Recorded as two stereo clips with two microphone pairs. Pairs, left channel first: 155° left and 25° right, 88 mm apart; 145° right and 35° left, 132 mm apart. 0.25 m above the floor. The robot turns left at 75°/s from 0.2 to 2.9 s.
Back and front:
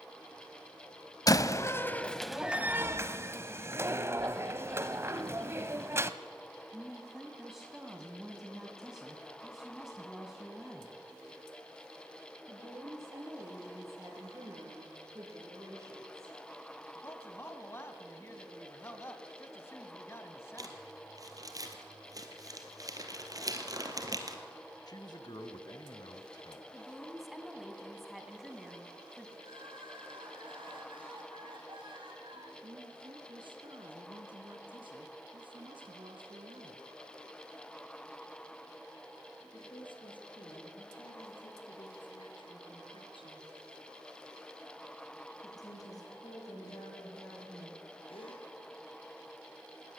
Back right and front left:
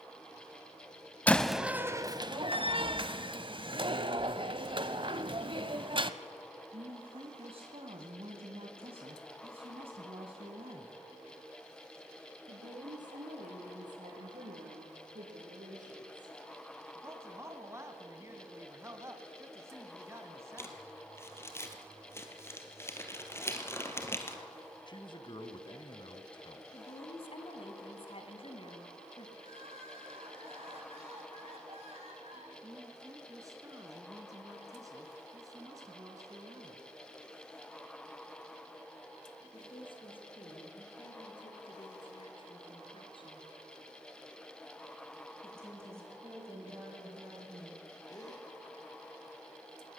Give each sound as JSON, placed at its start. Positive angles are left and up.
{"t": 1.3, "sound": "a door slam", "azimuth_deg": 145, "distance_m": 0.9}
{"t": 6.7, "sound": "a man speaking", "azimuth_deg": 60, "distance_m": 2.0}
{"t": 12.5, "sound": "a woman speaking", "azimuth_deg": 35, "distance_m": 5.0}
{"t": 16.9, "sound": "a man speaking", "azimuth_deg": 100, "distance_m": 2.0}
{"t": 20.6, "sound": "crumpling", "azimuth_deg": -70, "distance_m": 2.5}
{"t": 24.9, "sound": "a man speaking", "azimuth_deg": 175, "distance_m": 1.6}
{"t": 26.7, "sound": "a woman speaking", "azimuth_deg": -110, "distance_m": 2.5}
{"t": 29.4, "sound": "crying", "azimuth_deg": -5, "distance_m": 4.5}
{"t": 32.6, "sound": "a man speaking", "azimuth_deg": -25, "distance_m": 2.5}
{"t": 39.5, "sound": "a woman speaking", "azimuth_deg": 170, "distance_m": 4.0}
{"t": 45.4, "sound": "a woman speaking", "azimuth_deg": 110, "distance_m": 8.0}
{"t": 48.1, "sound": "a gasp", "azimuth_deg": 155, "distance_m": 4.5}